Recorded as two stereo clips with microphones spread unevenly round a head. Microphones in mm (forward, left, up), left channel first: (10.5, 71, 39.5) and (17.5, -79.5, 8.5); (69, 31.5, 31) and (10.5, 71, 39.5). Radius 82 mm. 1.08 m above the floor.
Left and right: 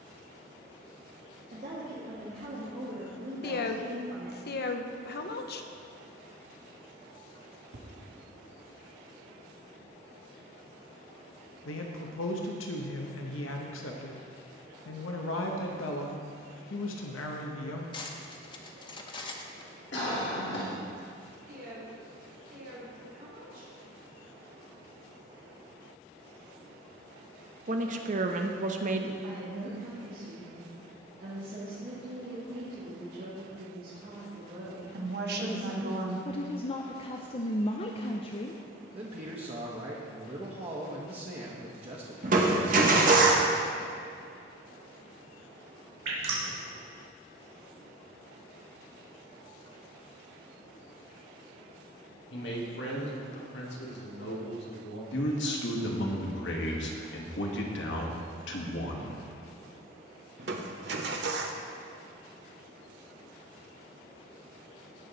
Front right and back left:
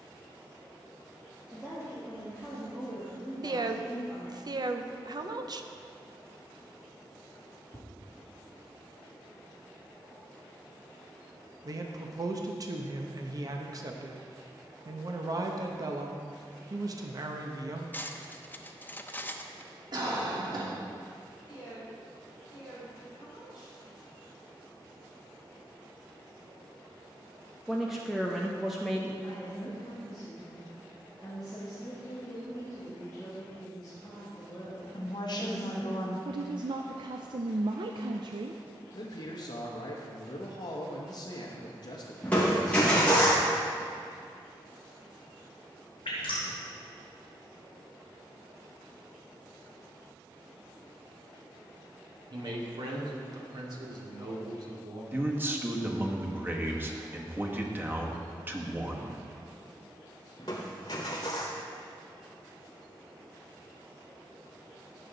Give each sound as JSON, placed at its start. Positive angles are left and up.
{"t": 1.5, "sound": "a woman speaking", "azimuth_deg": -130, "distance_m": 1.9}
{"t": 3.4, "sound": "a woman speaking", "azimuth_deg": 120, "distance_m": 0.9}
{"t": 7.7, "sound": "tapping", "azimuth_deg": -105, "distance_m": 2.5}
{"t": 11.7, "sound": "a man speaking", "azimuth_deg": 105, "distance_m": 1.0}
{"t": 17.9, "sound": "cutlery clinking", "azimuth_deg": 35, "distance_m": 0.9}
{"t": 19.9, "sound": "a cough", "azimuth_deg": 120, "distance_m": 2.5}
{"t": 21.5, "sound": "a woman speaking", "azimuth_deg": -125, "distance_m": 3.5}
{"t": 27.7, "sound": "a woman speaking", "azimuth_deg": -125, "distance_m": 1.0}
{"t": 29.2, "sound": "a woman speaking", "azimuth_deg": -115, "distance_m": 2.5}
{"t": 34.9, "sound": "a woman speaking", "azimuth_deg": -75, "distance_m": 1.6}
{"t": 36.2, "sound": "a woman speaking", "azimuth_deg": 155, "distance_m": 0.6}
{"t": 38.9, "sound": "a man speaking", "azimuth_deg": -35, "distance_m": 1.2}
{"t": 42.2, "sound": "crushing", "azimuth_deg": -110, "distance_m": 1.7}
{"t": 46.0, "sound": "dripping", "azimuth_deg": -75, "distance_m": 3.5}
{"t": 52.3, "sound": "a man speaking", "azimuth_deg": 120, "distance_m": 2.5}
{"t": 55.1, "sound": "a man speaking", "azimuth_deg": 80, "distance_m": 1.8}
{"t": 60.4, "sound": "crushing", "azimuth_deg": -85, "distance_m": 0.9}